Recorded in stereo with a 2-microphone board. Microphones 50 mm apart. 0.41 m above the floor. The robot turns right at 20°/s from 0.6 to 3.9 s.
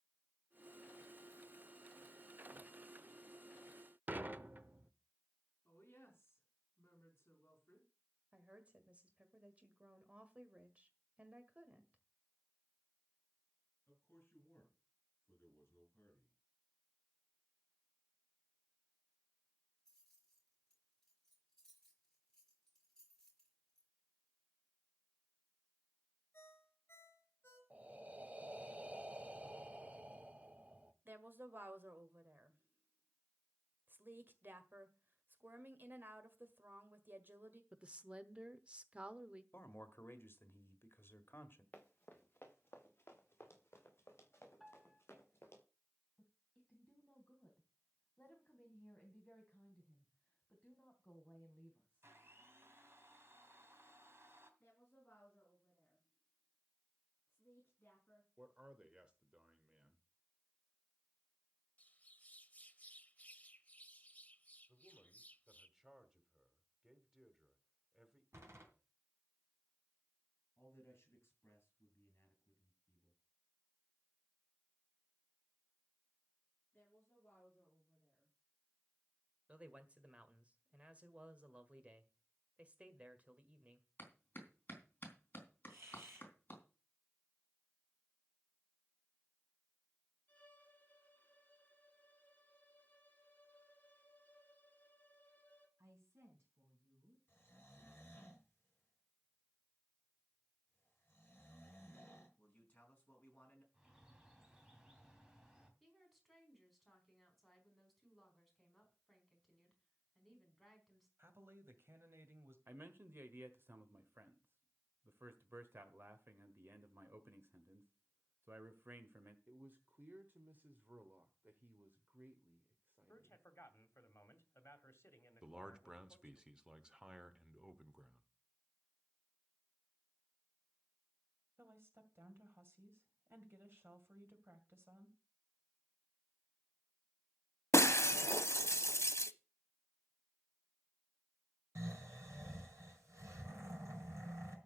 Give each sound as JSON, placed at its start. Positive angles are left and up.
{"t": 4.1, "sound": "dishes clattering", "side_deg": -40, "distance_m": 0.6}
{"t": 5.7, "sound": "a woman speaking", "side_deg": 45, "distance_m": 4.0}
{"t": 8.3, "sound": "a woman speaking", "side_deg": -25, "distance_m": 1.7}
{"t": 13.9, "sound": "a man speaking", "side_deg": 55, "distance_m": 6.0}
{"t": 19.9, "sound": "keys jangling", "side_deg": 15, "distance_m": 5.0}
{"t": 26.3, "sound": "a ringtone", "side_deg": 50, "distance_m": 3.0}
{"t": 27.7, "sound": "breathing", "side_deg": -30, "distance_m": 1.1}
{"t": 31.1, "sound": "a woman speaking", "side_deg": -45, "distance_m": 1.7}
{"t": 37.7, "sound": "a woman speaking", "side_deg": -25, "distance_m": 0.8}
{"t": 39.5, "sound": "a man speaking", "side_deg": 50, "distance_m": 1.5}
{"t": 41.7, "sound": "running footsteps", "side_deg": 35, "distance_m": 2.5}
{"t": 44.6, "sound": "a piano", "side_deg": -5, "distance_m": 1.7}
{"t": 46.2, "sound": "a woman speaking", "side_deg": 30, "distance_m": 2.5}
{"t": 52.0, "sound": "a blender", "side_deg": -60, "distance_m": 2.5}
{"t": 54.6, "sound": "a woman speaking", "side_deg": 35, "distance_m": 5.0}
{"t": 58.4, "sound": "a man speaking", "side_deg": -20, "distance_m": 1.1}
{"t": 61.8, "sound": "a bird", "side_deg": 35, "distance_m": 0.7}
{"t": 64.7, "sound": "a man speaking", "side_deg": -15, "distance_m": 1.9}
{"t": 68.3, "sound": "a door slam", "side_deg": -70, "distance_m": 3.0}
{"t": 70.6, "sound": "a man speaking", "side_deg": 55, "distance_m": 6.5}
{"t": 76.7, "sound": "a woman speaking", "side_deg": 40, "distance_m": 6.0}
{"t": 79.5, "sound": "a man speaking", "side_deg": -25, "distance_m": 1.6}
{"t": 84.0, "sound": "a clap", "side_deg": 45, "distance_m": 3.5}
{"t": 85.7, "sound": "a hiss", "side_deg": -60, "distance_m": 4.0}
{"t": 90.3, "sound": "a violin", "side_deg": 35, "distance_m": 2.5}
{"t": 95.8, "sound": "a woman speaking", "side_deg": -70, "distance_m": 4.0}
{"t": 97.3, "sound": "snoring", "side_deg": 45, "distance_m": 7.0}
{"t": 102.4, "sound": "a man speaking", "side_deg": 30, "distance_m": 4.5}
{"t": 103.7, "sound": "a bird", "side_deg": -15, "distance_m": 3.0}
{"t": 105.8, "sound": "a woman speaking", "side_deg": 5, "distance_m": 4.5}
{"t": 111.2, "sound": "a man speaking", "side_deg": -55, "distance_m": 2.0}
{"t": 112.7, "sound": "a man speaking", "side_deg": -55, "distance_m": 1.2}
{"t": 119.5, "sound": "a man speaking", "side_deg": -40, "distance_m": 1.2}
{"t": 123.1, "sound": "a man speaking", "side_deg": 65, "distance_m": 1.7}
{"t": 125.4, "sound": "a man speaking", "side_deg": -15, "distance_m": 1.0}
{"t": 131.6, "sound": "a woman speaking", "side_deg": -55, "distance_m": 2.0}
{"t": 137.7, "sound": "breaking glass", "side_deg": 75, "distance_m": 0.6}
{"t": 141.8, "sound": "snoring", "side_deg": -75, "distance_m": 5.0}